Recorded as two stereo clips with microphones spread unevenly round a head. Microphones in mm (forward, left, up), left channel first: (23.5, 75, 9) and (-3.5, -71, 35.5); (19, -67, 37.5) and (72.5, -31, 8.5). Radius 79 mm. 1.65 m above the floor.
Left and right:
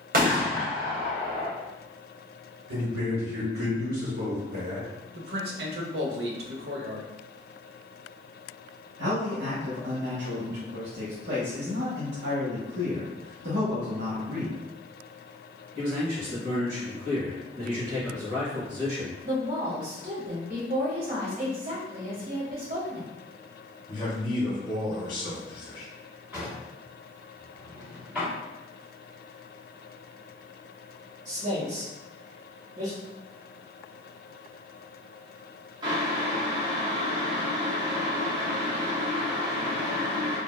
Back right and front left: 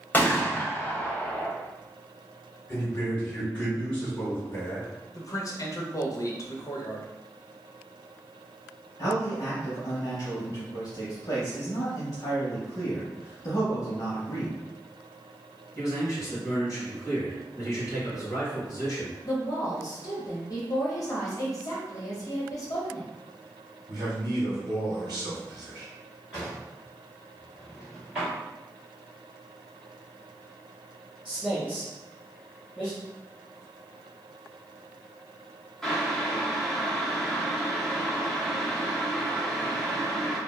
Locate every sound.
0.1 s a gunshot: 105° right, 0.6 m
2.7 s a man speaking: 90° right, 1.9 m
5.1 s a man speaking: 120° right, 0.6 m
9.0 s a man speaking: 120° right, 0.9 m
15.8 s a man speaking: 115° right, 1.9 m
19.2 s a woman speaking: 130° right, 1.2 m
23.9 s a man speaking: 20° left, 0.9 m
26.3 s a drawer: 130° right, 1.4 m
31.2 s a man speaking: 65° right, 1.0 m
35.8 s boiling: 100° right, 0.5 m